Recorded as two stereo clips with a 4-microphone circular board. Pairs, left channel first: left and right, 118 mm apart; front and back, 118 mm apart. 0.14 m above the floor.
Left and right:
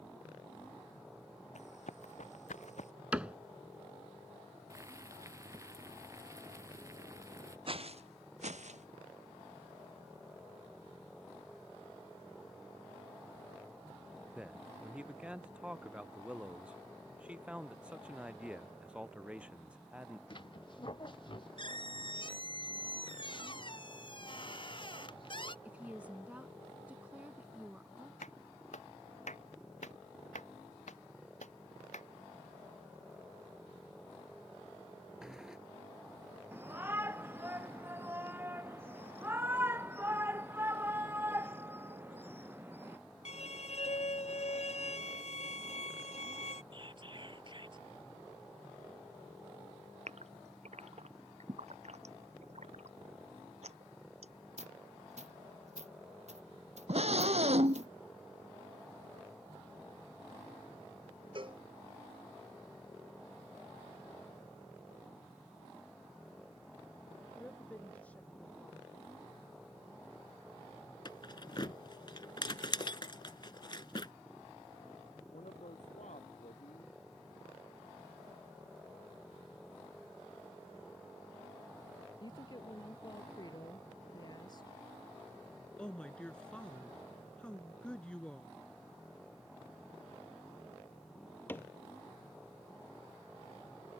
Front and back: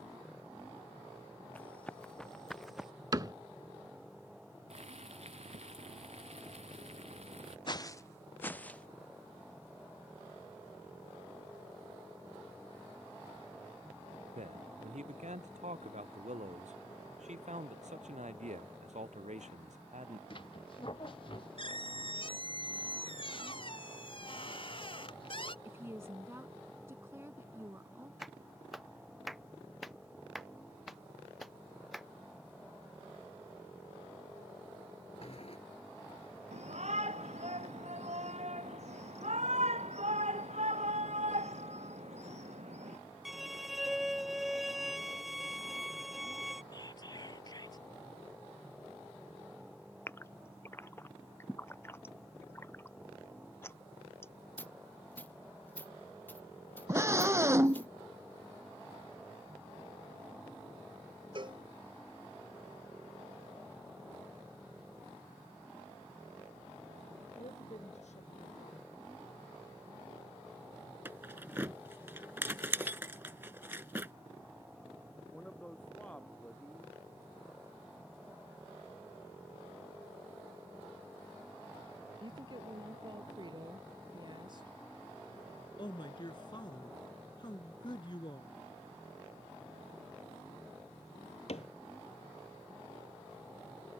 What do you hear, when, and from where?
1.6 s running footsteps: 80° left; by 2.9 s 95° left
3.1 s a cupboard door: 160° right
4.7 s boiling: 155° right
7.7 s footsteps: 50° right; by 8.9 s 80° right
14.3 s a man speaking: 170° right
20.3 s a squeak: 45° left
25.6 s a woman speaking: 150° right
28.2 s a clap: 90° left
35.2 s a sliding door: 5° right
36.5 s a shout: 160° right
43.2 s a violin: 90° left
46.7 s whispering: 50° right
50.1 s a gasp: 70° right
54.6 s a dropped coin: 75° right
56.9 s a scream: 115° right
61.4 s a cowbell: 135° right
67.4 s a woman speaking: 10° left
71.0 s keys jangling: 115° left
75.3 s a man speaking: 80° left
82.2 s a woman speaking: 135° left
85.8 s a man speaking: 15° left
91.5 s a cupboard door: 20° left